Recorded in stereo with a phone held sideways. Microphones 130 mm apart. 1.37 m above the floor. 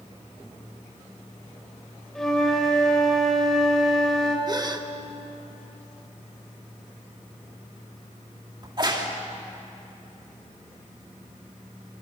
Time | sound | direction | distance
2.1 | a flute | 5° left (ahead or behind) | 3.5 m
4.5 | a gasp | 30° right (ahead or behind) | 1.2 m
8.6 | a crack | 35° right (ahead or behind) | 2.5 m